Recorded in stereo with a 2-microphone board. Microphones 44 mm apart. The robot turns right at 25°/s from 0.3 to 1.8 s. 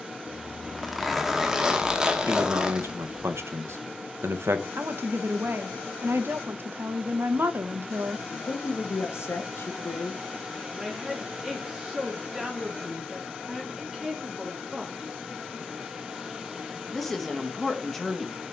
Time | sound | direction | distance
0.6 | a zipper | 5° left (ahead or behind) | 1.1 m
2.3 | a man speaking | 80° right | 0.9 m
4.7 | a woman speaking | 60° right (ahead or behind) | 0.8 m
8.3 | a man speaking | 85° left | 1.2 m
10.7 | a woman speaking | 15° right (ahead or behind) | 1.5 m
16.9 | a woman speaking | 5° left (ahead or behind) | 1.4 m